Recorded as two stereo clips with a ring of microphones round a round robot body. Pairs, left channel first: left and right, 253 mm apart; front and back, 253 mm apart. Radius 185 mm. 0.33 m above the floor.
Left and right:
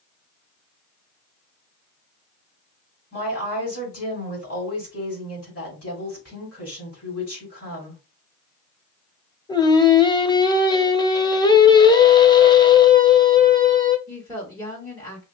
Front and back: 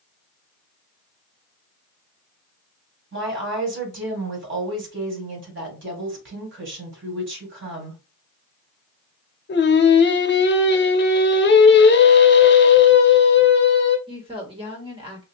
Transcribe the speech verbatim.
My eyes are dim with always gazing into that devil's pincushion through which you come. He felt young and active.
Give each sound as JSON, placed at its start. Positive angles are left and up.
{"t": 3.1, "sound": "a woman speaking", "azimuth_deg": 145, "distance_m": 2.5}
{"t": 9.5, "sound": "singing", "azimuth_deg": 20, "distance_m": 0.9}
{"t": 14.1, "sound": "a woman speaking", "azimuth_deg": 145, "distance_m": 1.6}